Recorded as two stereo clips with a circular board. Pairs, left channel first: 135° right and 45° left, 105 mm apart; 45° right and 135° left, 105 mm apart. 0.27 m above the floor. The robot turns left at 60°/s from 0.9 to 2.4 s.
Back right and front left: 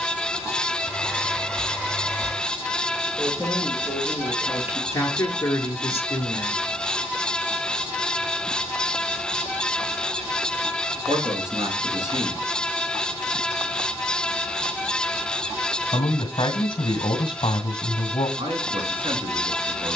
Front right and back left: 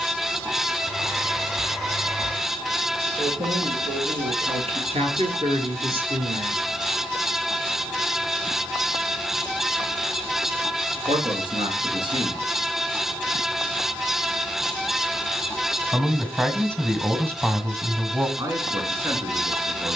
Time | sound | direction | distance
3.2 | keys jangling | 120° left | 3.5 m
4.9 | a woman speaking | 155° left | 4 m
11.1 | a man speaking | 95° left | 4 m
15.9 | a man speaking | 160° right | 1.8 m
18.4 | a man speaking | 75° left | 2.5 m